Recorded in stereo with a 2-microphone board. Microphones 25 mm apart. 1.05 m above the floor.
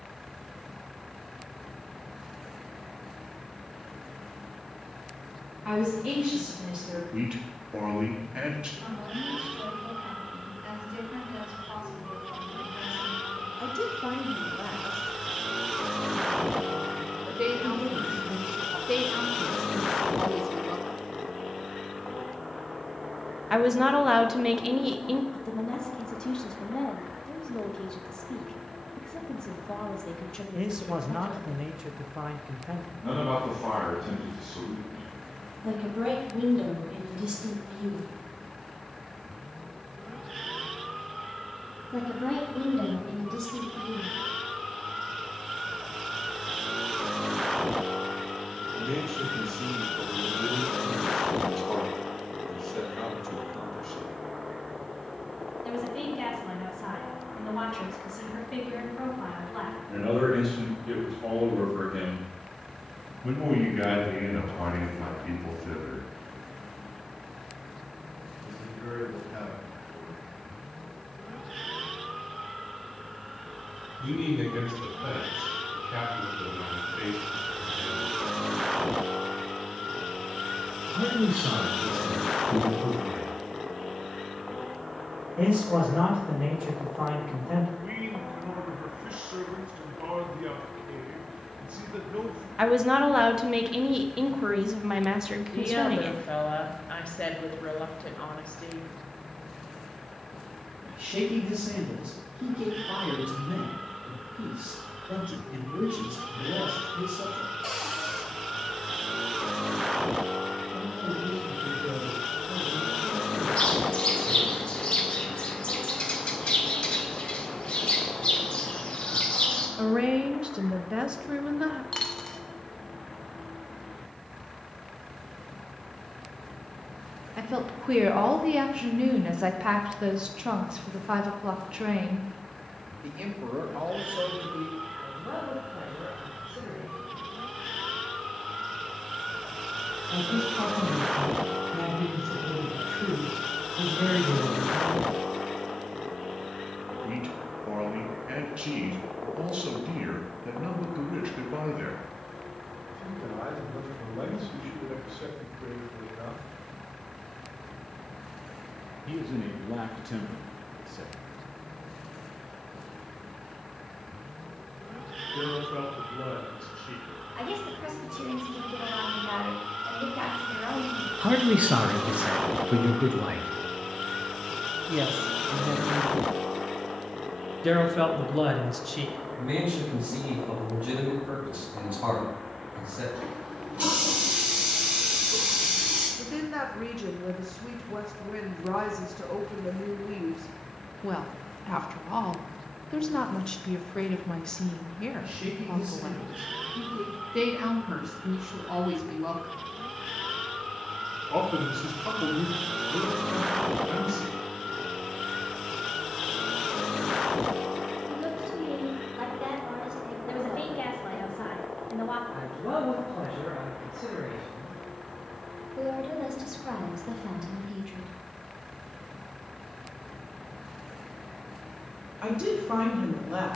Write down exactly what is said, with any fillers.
I was anxious to finish the report. Wheat, barley, and A moment of joyful agony, as different as possible from the present. I did find you at last. Obeying Alphonse makes you obeying Alphonse makes you always be welcome. I was not allowed to make any in- The monastic institutions for men, there was no occasion to speak, except in so far as they contributed His to the was not the nature to find contentment. None about the fire attempted to salute me. Like a bright window in a distant view. Like a bright window in a distant view. Engaged to conceive of a legitimate purpose in his heart and set out to accomplish it. There was a faint gaslight outside, and the watchers could see her figure and profile black. In another instant, it was all over for him. When will you guide me in a party of my people thither? As the Fury will have it, my lord. Leaning against the fence, the captain of the nine faced his companion. Pardon me, sire, he said, moving over him. His was not the nature to find contentment. The queen can order her fish servants to guard the outer cave and see that no food... I was not allowed to make any inquiries of my master concerning it. The other fella, I said with reluctant honesty. Like shaking his sandals, he gave fire to men, and peace, plenty, and riches blessed his subjects. Oh, listen to go. Oh, I don't care. Arranged in the best room in the house. I felt queer all the afternoon as I packed those trunks for the five o'clock train. The Emperor also to be... I wrote with pleasure on consideration. But this proclamation, not being supported by troops, was very little regarded. Wheat, barley, and cheese were all so dear that none but the rich could buy them. If you died and left her legacy, she would accept it gratefully enough. He is in a black temper, they say. Darrow felt the blood in his cheek. I guess the Presbyterians can get along without it and look after their own people. Heartily sorry, he said, for your good wife. Yes, whenever you do. Darrow felt the blood in his cheek. A man should conceive of a legitimate purpose in his heart and set... Within that region where the sweet west wind rises to open the new leaves... Well, after all, there's not much to be afraid of my seeing here. Shaking his sandals, he gave... Dade Elmhurst and you shall always be welcome. Often this is coupled with telepathic frenzy. He looked to me like that artist painted. There was a faint gaslight outside, and the watch... I dwell with pleasure on consideration. Goethe thus describes the fountain of hatred. I did find him at last.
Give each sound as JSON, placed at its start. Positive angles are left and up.
{"t": 5.7, "sound": "a woman speaking", "side_deg": -40, "distance_m": 2.5}
{"t": 7.1, "sound": "a man speaking", "side_deg": -45, "distance_m": 1.5}
{"t": 8.8, "sound": "a woman speaking", "side_deg": -45, "distance_m": 2.0}
{"t": 13.6, "sound": "a woman speaking", "side_deg": 25, "distance_m": 1.1}
{"t": 17.4, "sound": "a woman speaking", "side_deg": -40, "distance_m": 0.9}
{"t": 18.9, "sound": "a woman speaking", "side_deg": 0, "distance_m": 0.5}
{"t": 23.5, "sound": "a woman speaking", "side_deg": -15, "distance_m": 0.6}
{"t": 25.3, "sound": "a woman speaking", "side_deg": 35, "distance_m": 0.8}
{"t": 30.6, "sound": "a man speaking", "side_deg": -30, "distance_m": 0.6}
{"t": 33.0, "sound": "a man speaking", "side_deg": 10, "distance_m": 2.5}
{"t": 35.6, "sound": "a woman speaking", "side_deg": -45, "distance_m": 2.0}
{"t": 41.9, "sound": "a woman speaking", "side_deg": 5, "distance_m": 2.0}
{"t": 48.8, "sound": "a man speaking", "side_deg": 5, "distance_m": 1.5}
{"t": 55.6, "sound": "a woman speaking", "side_deg": 15, "distance_m": 2.0}
{"t": 59.9, "sound": "a man speaking", "side_deg": 0, "distance_m": 2.0}
{"t": 63.2, "sound": "a man speaking", "side_deg": 5, "distance_m": 3.0}
{"t": 68.4, "sound": "a man speaking", "side_deg": -5, "distance_m": 2.5}
{"t": 74.0, "sound": "a man speaking", "side_deg": -35, "distance_m": 3.5}
{"t": 80.9, "sound": "a man speaking", "side_deg": -10, "distance_m": 3.5}
{"t": 85.4, "sound": "a man speaking", "side_deg": -35, "distance_m": 3.5}
{"t": 87.8, "sound": "a man speaking", "side_deg": -50, "distance_m": 0.7}
{"t": 92.6, "sound": "a woman speaking", "side_deg": -25, "distance_m": 0.6}
{"t": 95.5, "sound": "a woman speaking", "side_deg": 50, "distance_m": 0.8}
{"t": 100.8, "sound": "a man speaking", "side_deg": -85, "distance_m": 1.4}
{"t": 107.6, "sound": "a cupboard door", "side_deg": -10, "distance_m": 2.5}
{"t": 110.7, "sound": "a man speaking", "side_deg": -20, "distance_m": 2.5}
{"t": 113.5, "sound": "a bird", "side_deg": 45, "distance_m": 0.8}
{"t": 119.8, "sound": "a woman speaking", "side_deg": -35, "distance_m": 0.5}
{"t": 121.9, "sound": "a dropped coin", "side_deg": 25, "distance_m": 0.6}
{"t": 127.4, "sound": "a woman speaking", "side_deg": -40, "distance_m": 0.7}
{"t": 133.0, "sound": "a man speaking", "side_deg": -70, "distance_m": 1.0}
{"t": 134.9, "sound": "a man speaking", "side_deg": -40, "distance_m": 1.4}
{"t": 140.1, "sound": "a man speaking", "side_deg": -5, "distance_m": 4.0}
{"t": 147.1, "sound": "a man speaking", "side_deg": -50, "distance_m": 1.1}
{"t": 152.9, "sound": "a man speaking", "side_deg": -25, "distance_m": 3.0}
{"t": 159.1, "sound": "a man speaking", "side_deg": -5, "distance_m": 0.5}
{"t": 165.3, "sound": "a man speaking", "side_deg": 35, "distance_m": 1.0}
{"t": 167.3, "sound": "a woman speaking", "side_deg": -30, "distance_m": 2.0}
{"t": 171.2, "sound": "a man speaking", "side_deg": -65, "distance_m": 0.7}
{"t": 174.9, "sound": "a woman speaking", "side_deg": -40, "distance_m": 0.6}
{"t": 177.6, "sound": "a man speaking", "side_deg": 5, "distance_m": 0.7}
{"t": 179.4, "sound": "a man speaking", "side_deg": -80, "distance_m": 2.5}
{"t": 183.2, "sound": "a running tap", "side_deg": -80, "distance_m": 2.0}
{"t": 186.2, "sound": "a woman speaking", "side_deg": 0, "distance_m": 0.6}
{"t": 191.0, "sound": "a woman speaking", "side_deg": 30, "distance_m": 0.6}
{"t": 195.1, "sound": "a man speaking", "side_deg": -55, "distance_m": 2.5}
{"t": 197.3, "sound": "a woman speaking", "side_deg": -15, "distance_m": 1.1}
{"t": 201.3, "sound": "a man speaking", "side_deg": -25, "distance_m": 1.8}
{"t": 208.1, "sound": "a woman speaking", "side_deg": -45, "distance_m": 1.5}
{"t": 210.3, "sound": "a woman speaking", "side_deg": 65, "distance_m": 1.1}
{"t": 212.3, "sound": "a man speaking", "side_deg": -20, "distance_m": 2.0}
{"t": 215.8, "sound": "a woman speaking", "side_deg": -25, "distance_m": 1.4}
{"t": 222.2, "sound": "a woman speaking", "side_deg": -60, "distance_m": 1.8}